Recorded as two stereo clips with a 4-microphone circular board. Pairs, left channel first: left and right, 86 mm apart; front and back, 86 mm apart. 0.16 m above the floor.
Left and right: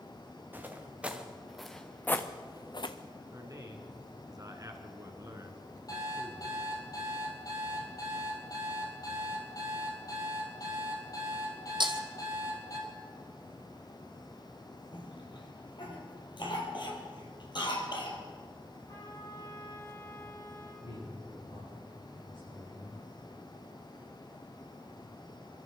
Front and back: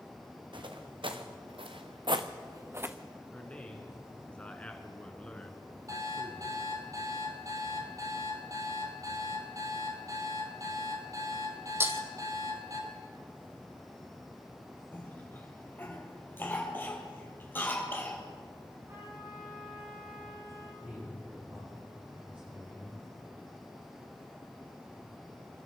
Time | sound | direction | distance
0.5 | footsteps | 160° right | 2 m
3.3 | a man speaking | 70° right | 2.5 m
5.9 | an alarm clock | 135° left | 3 m
11.8 | breaking glass | 115° right | 1.3 m
14.9 | a cough | 65° left | 3.5 m
18.9 | a trumpet | 130° left | 8 m
20.8 | a man speaking | 110° left | 6 m